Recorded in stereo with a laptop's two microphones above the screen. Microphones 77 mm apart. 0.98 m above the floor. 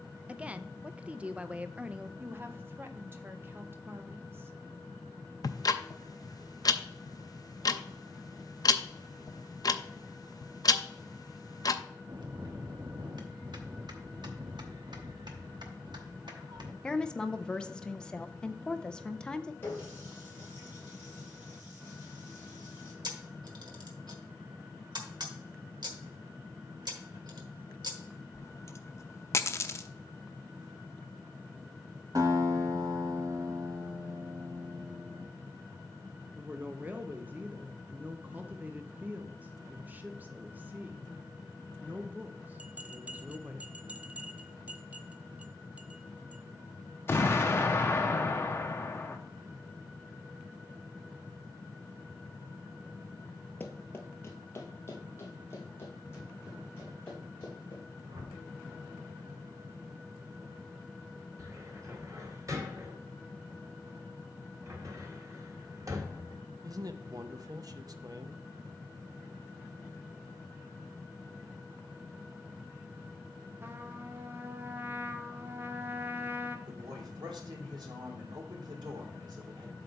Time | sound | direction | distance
0.3 | a woman speaking | 15° right (ahead or behind) | 0.5 m
2.2 | a woman speaking | 30° right (ahead or behind) | 0.7 m
5.4 | ticking | 55° left (ahead or behind) | 0.5 m
12.1 | a bell | 70° right (ahead or behind) | 0.9 m
16.8 | a woman speaking | 10° left (ahead or behind) | 0.5 m
19.6 | a running tap | 30° left (ahead or behind) | 2.5 m
23.0 | a camera shutter | 70° right (ahead or behind) | 1.2 m
28.3 | a dropped coin | 40° left (ahead or behind) | 0.6 m
32.1 | a guitar | 55° right (ahead or behind) | 1.6 m
36.4 | a woman speaking | 25° right (ahead or behind) | 0.5 m
42.6 | a bell | 15° right (ahead or behind) | 1.0 m
47.1 | an explosion | 30° left (ahead or behind) | 0.8 m
53.6 | running footsteps | 25° left (ahead or behind) | 1.0 m
58.0 | a whoosh | 85° right | 2 m
61.4 | a cupboard door | 45° right (ahead or behind) | 1.6 m
66.6 | a man speaking | 55° right (ahead or behind) | 0.6 m
73.6 | a trumpet | 30° right (ahead or behind) | 0.5 m
76.7 | a man speaking | 75° right (ahead or behind) | 3 m